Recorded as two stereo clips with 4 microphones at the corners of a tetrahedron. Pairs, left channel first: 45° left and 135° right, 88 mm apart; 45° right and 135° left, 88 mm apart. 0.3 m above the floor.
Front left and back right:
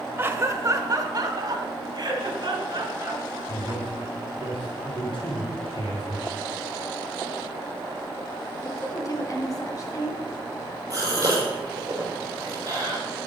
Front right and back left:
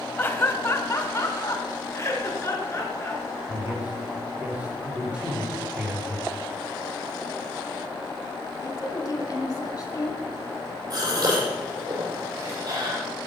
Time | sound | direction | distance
0.2 | laughter | 90° right | 1.5 m
3.5 | a man speaking | 60° left | 5.5 m
8.6 | a woman speaking | 5° right | 3 m
10.9 | a gasp | 175° left | 7 m